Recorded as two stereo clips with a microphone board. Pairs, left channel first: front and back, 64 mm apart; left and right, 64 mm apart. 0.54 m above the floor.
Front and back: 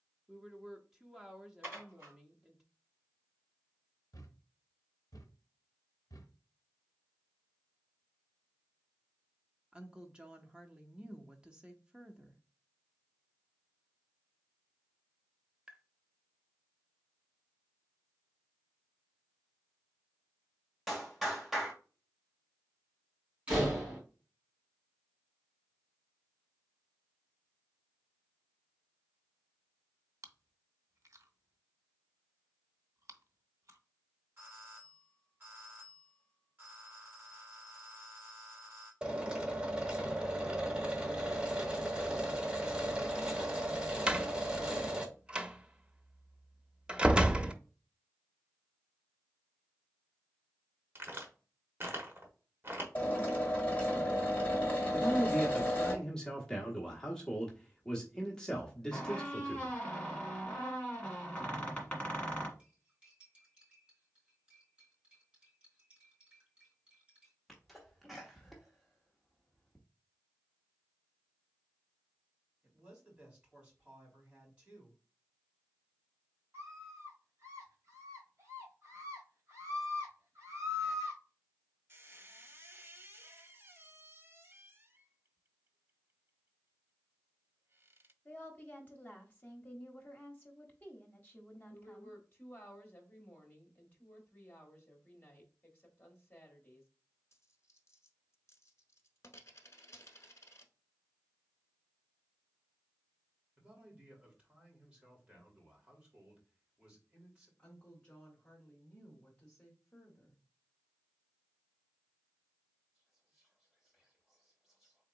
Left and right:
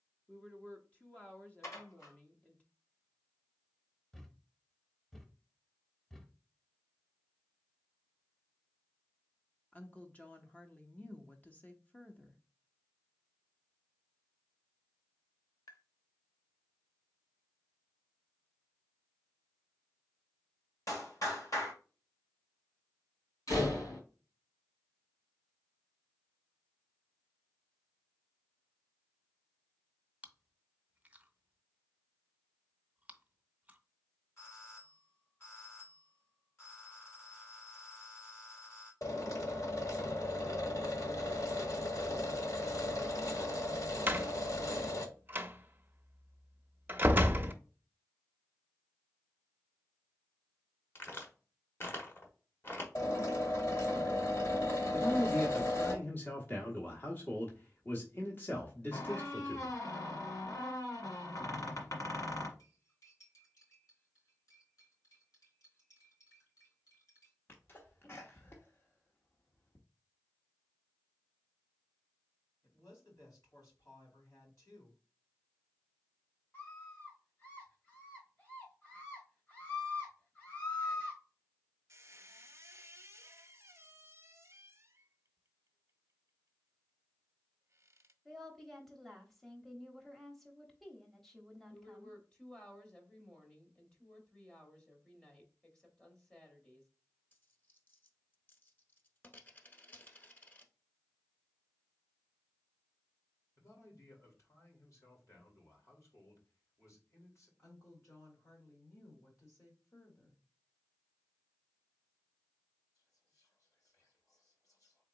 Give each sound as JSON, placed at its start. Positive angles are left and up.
{"t": 0.3, "sound": "a woman speaking", "azimuth_deg": 105, "distance_m": 0.9}
{"t": 1.6, "sound": "dishes clattering", "azimuth_deg": 125, "distance_m": 3.0}
{"t": 4.1, "sound": "a thud", "azimuth_deg": 5, "distance_m": 0.7}
{"t": 9.7, "sound": "a woman speaking", "azimuth_deg": 120, "distance_m": 0.7}
{"t": 15.7, "sound": "tapping", "azimuth_deg": 105, "distance_m": 0.6}
{"t": 20.9, "sound": "a clap", "azimuth_deg": 95, "distance_m": 2.5}
{"t": 23.5, "sound": "a door slam", "azimuth_deg": 110, "distance_m": 3.0}
{"t": 30.2, "sound": "chewing", "azimuth_deg": -155, "distance_m": 0.6}
{"t": 34.4, "sound": "a doorbell", "azimuth_deg": 130, "distance_m": 3.0}
{"t": 39.0, "sound": "a drill", "azimuth_deg": 105, "distance_m": 0.9}
{"t": 44.1, "sound": "a door slam", "azimuth_deg": -120, "distance_m": 0.5}
{"t": 51.0, "sound": "a crack", "azimuth_deg": 135, "distance_m": 1.2}
{"t": 53.0, "sound": "a drill", "azimuth_deg": 60, "distance_m": 2.0}
{"t": 54.9, "sound": "a man speaking", "azimuth_deg": 70, "distance_m": 1.1}
{"t": 58.9, "sound": "a squeak", "azimuth_deg": 70, "distance_m": 1.5}
{"t": 62.6, "sound": "cutlery clinking", "azimuth_deg": 110, "distance_m": 3.0}
{"t": 67.5, "sound": "a sneeze", "azimuth_deg": 90, "distance_m": 0.8}
{"t": 72.6, "sound": "a man speaking", "azimuth_deg": 110, "distance_m": 3.5}
{"t": 76.5, "sound": "a scream", "azimuth_deg": 145, "distance_m": 2.5}
{"t": 81.9, "sound": "a squeak", "azimuth_deg": -130, "distance_m": 0.5}
{"t": 88.2, "sound": "a woman speaking", "azimuth_deg": 10, "distance_m": 1.2}
{"t": 91.7, "sound": "a woman speaking", "azimuth_deg": 40, "distance_m": 1.4}
{"t": 97.3, "sound": "a dropped coin", "azimuth_deg": 35, "distance_m": 0.9}
{"t": 103.6, "sound": "a man speaking", "azimuth_deg": 110, "distance_m": 2.5}
{"t": 107.6, "sound": "a woman speaking", "azimuth_deg": 70, "distance_m": 1.7}
{"t": 113.0, "sound": "whispering", "azimuth_deg": 95, "distance_m": 2.5}